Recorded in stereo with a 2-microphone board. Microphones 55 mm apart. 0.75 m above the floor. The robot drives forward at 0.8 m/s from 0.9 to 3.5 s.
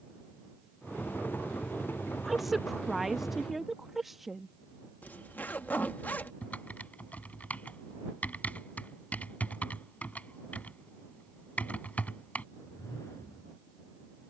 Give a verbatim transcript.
I'm surprised to hear the question.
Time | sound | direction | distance
2.2 | a woman speaking | 5° right (ahead or behind) | ?
5.0 | a zipper | 35° left (ahead or behind) | ?
6.4 | typing on a keyboard | 30° left (ahead or behind) | ?
12.6 | a whoosh | 55° left (ahead or behind) | ?